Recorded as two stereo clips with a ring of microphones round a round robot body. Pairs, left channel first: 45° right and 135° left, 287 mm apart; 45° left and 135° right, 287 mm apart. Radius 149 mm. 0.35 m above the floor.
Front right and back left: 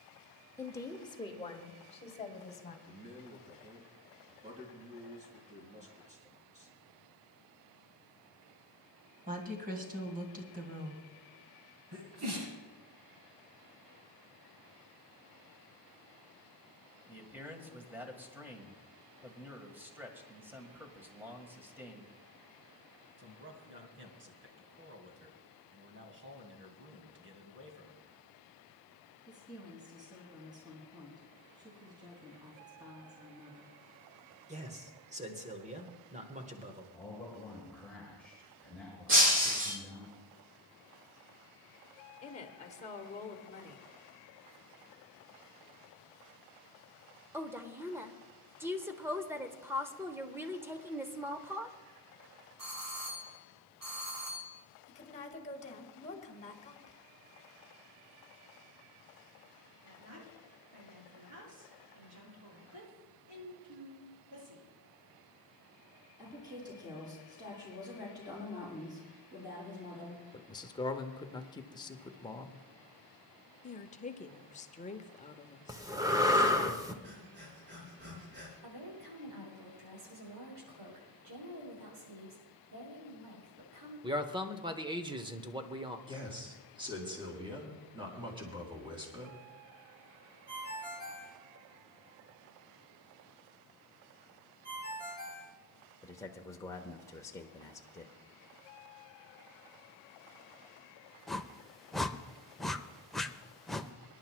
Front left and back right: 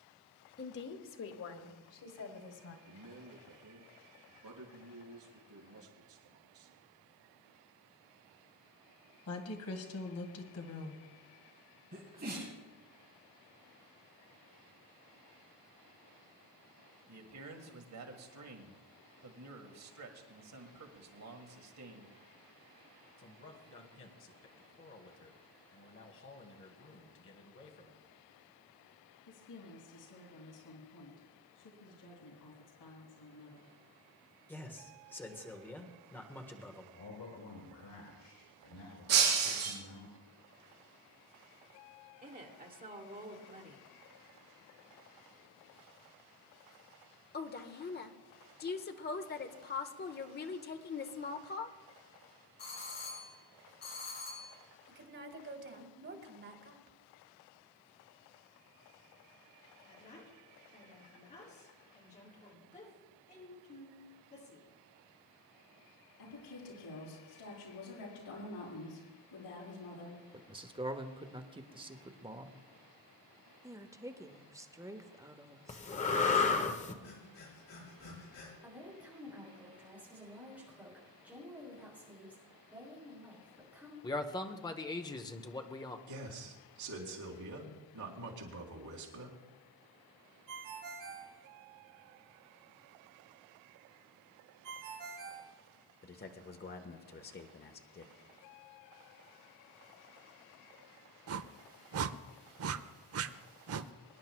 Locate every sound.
0.6 s a woman speaking: 30° left, 1.1 m; by 2.8 s 20° left, 2 m
2.9 s a man speaking: 160° right, 4 m
9.3 s a woman speaking: 75° left, 2 m
11.9 s a sneeze: 165° left, 3 m
17.1 s a man speaking: 145° right, 2.0 m
23.2 s a man speaking: 90° left, 2.5 m
29.3 s a woman speaking: 60° left, 3.5 m
34.5 s a man speaking: 120° left, 1.5 m
36.9 s a man speaking: 40° left, 3.5 m
39.1 s breaking glass: 175° right, 5.5 m
42.2 s a woman speaking: 95° right, 1.4 m
47.3 s a woman speaking: 60° left, 1.0 m
52.6 s a doorbell: 100° left, 6.5 m
54.9 s a woman speaking: 105° right, 2.0 m
59.9 s a woman speaking: 110° left, 6.5 m
66.2 s a woman speaking: 60° left, 7 m
70.3 s a man speaking: 95° right, 1.0 m
73.6 s a woman speaking: 70° right, 0.9 m
75.7 s breathing: 75° left, 1.2 m
77.0 s breathing: 80° left, 6 m
78.6 s a woman speaking: 140° left, 6 m
84.0 s a man speaking: 95° left, 0.9 m
86.1 s a man speaking: 150° right, 3.5 m
90.5 s a ringtone: 160° right, 4.5 m
96.0 s a man speaking: 25° left, 1.0 m
101.3 s a whoosh: 135° right, 0.6 m